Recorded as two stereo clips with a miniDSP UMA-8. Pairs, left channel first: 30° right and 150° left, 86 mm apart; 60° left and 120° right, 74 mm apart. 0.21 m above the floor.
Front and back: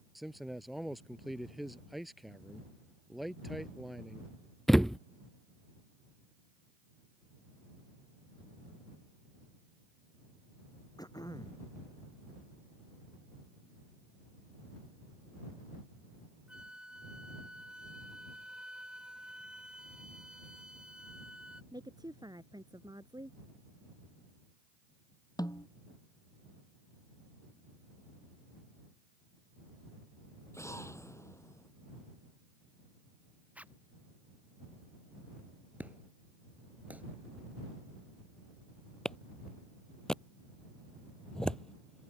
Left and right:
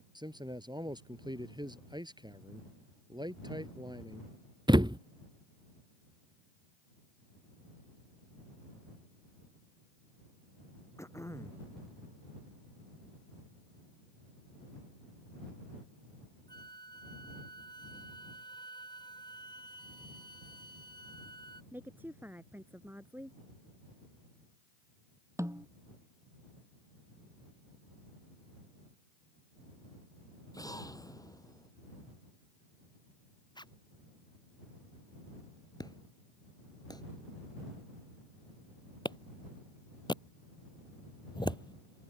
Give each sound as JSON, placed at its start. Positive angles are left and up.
{"t": 0.1, "sound": "a man speaking", "azimuth_deg": -120}
{"t": 4.7, "sound": "a thud", "azimuth_deg": -120}
{"t": 11.0, "sound": "throat clearing", "azimuth_deg": 10}
{"t": 16.5, "sound": "a flute", "azimuth_deg": 70}
{"t": 21.7, "sound": "a woman speaking", "azimuth_deg": 180}
{"t": 25.4, "sound": "a snare drum", "azimuth_deg": -70}
{"t": 30.5, "sound": "an explosion", "azimuth_deg": 25}
{"t": 33.5, "sound": "a zipper", "azimuth_deg": 75}
{"t": 35.8, "sound": "an explosion", "azimuth_deg": 80}
{"t": 39.0, "sound": "a clap", "azimuth_deg": 50}